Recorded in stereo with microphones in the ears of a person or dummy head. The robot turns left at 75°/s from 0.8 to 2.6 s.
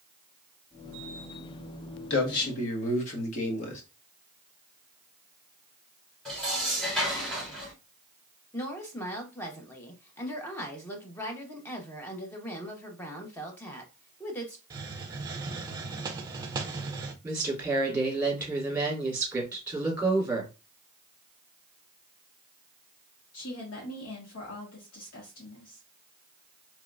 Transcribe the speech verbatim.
Dove should be removed from the game list. Nora smiled pleasantly, and her eyes looked brighter than ever under the rim of her brown felt hat, with its... Mister Paraday lent her the manuscript to look over. She had let me in for all this disgustingness.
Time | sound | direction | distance
2.1 | a man speaking | 80° left | 1.4 m
6.2 | dishes clattering | centre (ahead or behind) | 2.5 m
8.5 | a woman speaking | 10° left (ahead or behind) | 1.1 m
14.7 | a hiss | 20° right (ahead or behind) | 0.6 m
17.2 | a woman speaking | 15° right (ahead or behind) | 2 m
23.3 | a woman speaking | 85° left | 1.2 m